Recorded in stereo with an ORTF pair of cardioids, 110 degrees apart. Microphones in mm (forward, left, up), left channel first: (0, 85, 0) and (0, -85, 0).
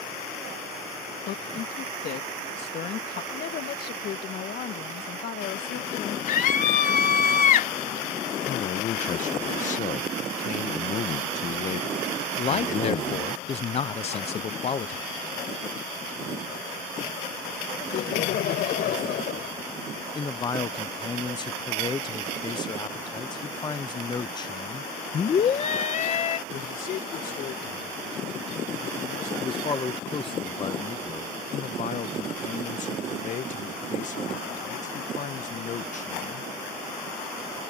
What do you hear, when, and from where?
1.3 s a woman speaking: 65° left
3.3 s a woman speaking: 65° left
6.3 s a scream: 55° left
8.4 s a man speaking: 50° left
12.4 s a man speaking: 40° left
17.8 s laughter: 65° left
20.1 s a man speaking: 25° left
25.1 s a scream: 45° left
26.5 s a man speaking: 60° left
29.4 s a man speaking: 35° left
31.5 s a man speaking: 50° left